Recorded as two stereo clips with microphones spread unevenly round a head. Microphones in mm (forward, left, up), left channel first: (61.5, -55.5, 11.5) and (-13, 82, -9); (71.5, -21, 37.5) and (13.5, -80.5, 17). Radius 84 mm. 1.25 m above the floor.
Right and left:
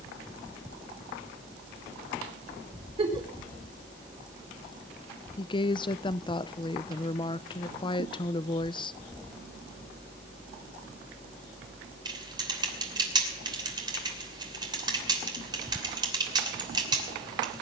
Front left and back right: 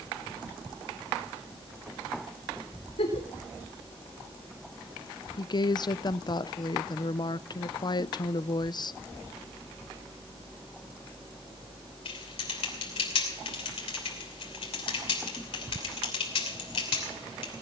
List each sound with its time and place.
3.0 s a giggle: 60° left, 4.5 m
5.4 s a woman speaking: straight ahead, 0.6 m
12.1 s typing on a keyboard: 55° left, 3 m